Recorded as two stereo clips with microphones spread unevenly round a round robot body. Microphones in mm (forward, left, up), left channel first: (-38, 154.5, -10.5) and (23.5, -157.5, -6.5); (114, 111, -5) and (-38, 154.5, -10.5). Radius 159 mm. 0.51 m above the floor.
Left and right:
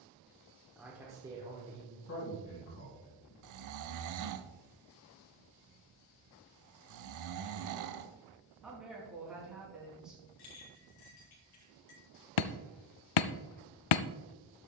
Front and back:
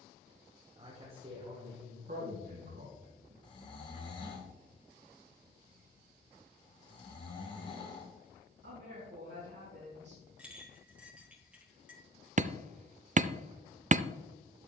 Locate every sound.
0.8 s a man speaking: 165° right, 1.3 m; by 2.0 s 140° right, 1.7 m
2.1 s a man speaking: 145° left, 4 m
3.4 s snoring: 85° right, 0.8 m
8.6 s a woman speaking: 165° right, 4 m
10.4 s a clink: 80° left, 2.5 m
12.4 s hammering: 115° left, 0.5 m